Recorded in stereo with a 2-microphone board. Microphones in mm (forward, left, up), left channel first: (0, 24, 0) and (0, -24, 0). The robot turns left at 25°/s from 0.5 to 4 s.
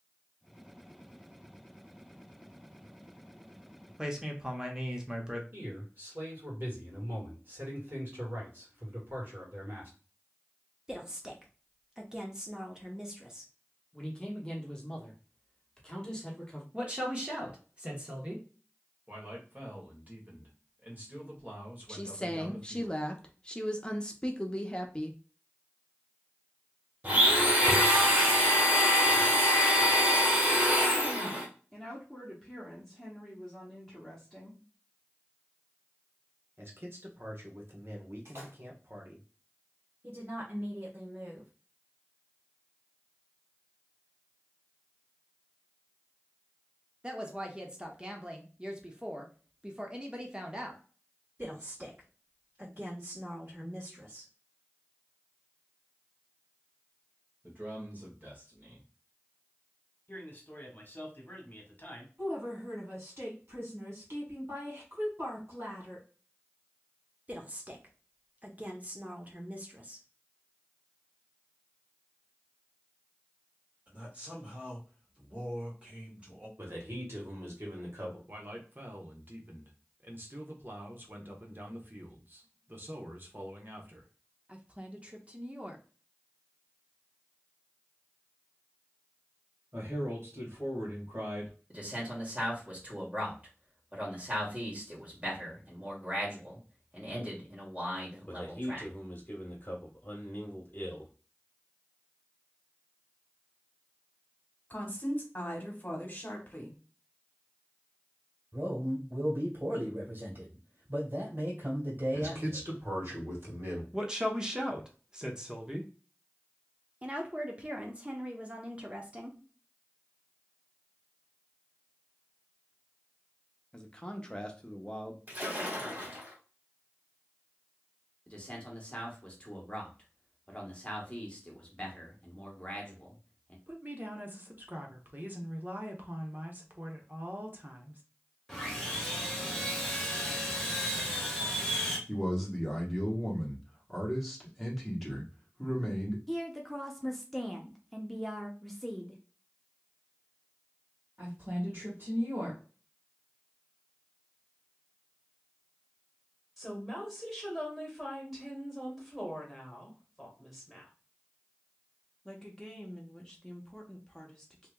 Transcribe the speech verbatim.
Place me upon my knees, my brother. Here, slaves were busy in a moment, setting things to rights for the departure of their master. Fiddlestick! Again snarled her mistress. When he came again to his mother, the Countess had recovered. What shall we shout? Said Selby. Twilight fell and deepened, and still the plows went. She sang, she laughed, she was unspeakably happy. In outward appearance, Henry was uninteresting. As Kit's departure with the men weakened the camp party, he did not immediately move. That was why he had stopped gambling years before, before anybody found out. Fiddlestick! Again snarled her mistress. The drums of destiny. Hearing the story of myself diverted me at the time. Who ever heard of a state prisoner escaping by a hickory bark ladder? Fiddlestick! Again snarled her mistress. And that somehow the war came to all. But that he to whom was given the cover. Twilight fell and deepened, and still the plows went up and down the fields, the sowers following after. I've planned a trip to New York. A herald stood forward and cried, The descent on the south was too abrupt, but on the southeast it was better and more gradual, and ended in a wide, but level track. But that he to whom was given the cup of unmingled ill. Constance eyed her father sharply. Rome will be poorly represented, but that may come the day As after. Kit's departure with the men. What shall we shout? Said Sylvie. In outward appearance, Henry was uninteresting. As a contrast to the wild... The descent on the south was too abrupt, but on the southeast it was better and more gradual. And put me down as a subscriber, please, and rely upon my support at all times. He was the ideal woman, artist and teacher, who remained. Here the cross must stand, and be our recede. I've planned a trip to New York. So Mousie shall only find tins on the floor now, thought Miss Mapp. Like a game in which the important part is to keep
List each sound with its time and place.
4.0 s a man speaking: 15° right (ahead or behind), 0.8 m
5.5 s a man speaking: 50° right (ahead or behind), 2.0 m
10.9 s a woman speaking: 15° right (ahead or behind), 1.0 m
13.9 s a man speaking: 15° left (ahead or behind), 1.1 m
16.7 s a man speaking: 25° right (ahead or behind), 1.4 m
19.1 s a man speaking: 40° right (ahead or behind), 1.8 m
21.9 s a woman speaking: 20° left (ahead or behind), 0.6 m
27.0 s a blender: 40° right (ahead or behind), 1.7 m
31.7 s a woman speaking: 5° left (ahead or behind), 1.2 m
36.6 s a man speaking: 55° right (ahead or behind), 1.1 m
38.2 s a splash: 70° right (ahead or behind), 1.5 m
40.0 s a woman speaking: 45° right (ahead or behind), 1.1 m
47.0 s a woman speaking: 20° right (ahead or behind), 0.8 m
51.4 s a woman speaking: 40° right (ahead or behind), 1.6 m
57.4 s a man speaking: 40° right (ahead or behind), 1.7 m
60.1 s a man speaking: 40° left (ahead or behind), 1.4 m
62.2 s a woman speaking: 55° right (ahead or behind), 2.5 m
67.3 s a woman speaking: 35° right (ahead or behind), 1.0 m
73.9 s a man speaking: 25° right (ahead or behind), 1.9 m
76.6 s a man speaking: 65° right (ahead or behind), 1.6 m
78.3 s a man speaking: 45° right (ahead or behind), 1.0 m
84.5 s a woman speaking: 30° right (ahead or behind), 0.7 m
89.7 s a man speaking: 55° right (ahead or behind), 1.8 m
91.7 s a man speaking: 25° right (ahead or behind), 1.9 m
98.3 s a man speaking: 35° left (ahead or behind), 1.1 m
104.7 s a woman speaking: 35° left (ahead or behind), 1.5 m
108.5 s a man speaking: 50° right (ahead or behind), 1.8 m
112.1 s a man speaking: 60° right (ahead or behind), 1.8 m
113.9 s a man speaking: 15° right (ahead or behind), 0.8 m
117.0 s a woman speaking: 25° right (ahead or behind), 0.8 m
123.7 s a man speaking: 20° left (ahead or behind), 0.7 m
125.3 s a splash: 40° right (ahead or behind), 1.5 m
128.3 s a man speaking: 25° left (ahead or behind), 1.2 m
133.7 s a woman speaking: 40° right (ahead or behind), 0.9 m
138.5 s sawing: 5° right (ahead or behind), 2 m
142.1 s a man speaking: centre (ahead or behind), 1.3 m
146.3 s a woman speaking: 5° left (ahead or behind), 0.7 m
151.2 s a woman speaking: 50° right (ahead or behind), 1.6 m
156.6 s a woman speaking: centre (ahead or behind), 1.8 m
162.2 s a woman speaking: 10° left (ahead or behind), 0.8 m